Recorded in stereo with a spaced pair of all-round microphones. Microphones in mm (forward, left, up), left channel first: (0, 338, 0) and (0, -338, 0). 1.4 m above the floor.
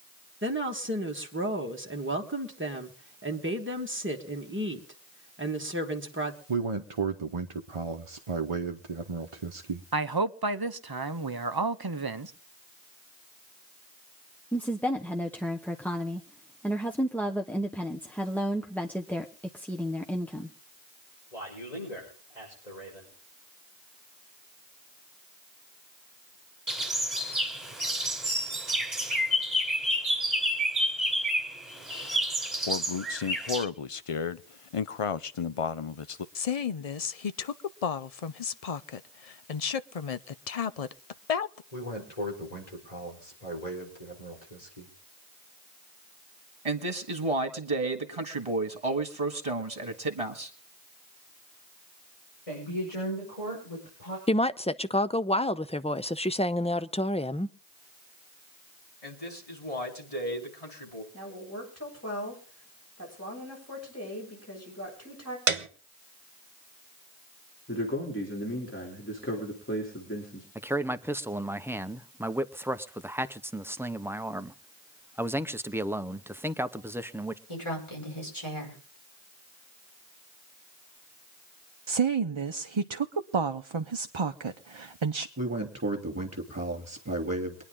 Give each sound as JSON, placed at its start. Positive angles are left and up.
{"t": 0.4, "sound": "a woman speaking", "side_deg": -15, "distance_m": 1.4}
{"t": 6.5, "sound": "a man speaking", "side_deg": -45, "distance_m": 0.9}
{"t": 9.9, "sound": "a man speaking", "side_deg": -35, "distance_m": 0.8}
{"t": 14.5, "sound": "a woman speaking", "side_deg": 5, "distance_m": 0.8}
{"t": 21.3, "sound": "a man speaking", "side_deg": 85, "distance_m": 6.5}
{"t": 26.7, "sound": "a bird", "side_deg": -25, "distance_m": 2.5}
{"t": 32.7, "sound": "a man speaking", "side_deg": 55, "distance_m": 0.6}
{"t": 36.4, "sound": "a woman speaking", "side_deg": 60, "distance_m": 0.7}
{"t": 41.7, "sound": "a man speaking", "side_deg": 80, "distance_m": 4.5}
{"t": 46.6, "sound": "a man speaking", "side_deg": -45, "distance_m": 1.5}
{"t": 52.5, "sound": "a woman speaking", "side_deg": 55, "distance_m": 6.0}
{"t": 54.3, "sound": "a woman speaking", "side_deg": 10, "distance_m": 0.5}
{"t": 59.0, "sound": "a man speaking", "side_deg": 55, "distance_m": 4.0}
{"t": 61.1, "sound": "a woman speaking", "side_deg": 20, "distance_m": 6.5}
{"t": 65.5, "sound": "a piano", "side_deg": -50, "distance_m": 1.2}
{"t": 67.7, "sound": "a man speaking", "side_deg": 15, "distance_m": 3.0}
{"t": 70.5, "sound": "a man speaking", "side_deg": -5, "distance_m": 0.8}
{"t": 77.5, "sound": "a woman speaking", "side_deg": 45, "distance_m": 5.5}
{"t": 81.9, "sound": "a woman speaking", "side_deg": -45, "distance_m": 0.7}
{"t": 85.4, "sound": "a man speaking", "side_deg": -20, "distance_m": 3.0}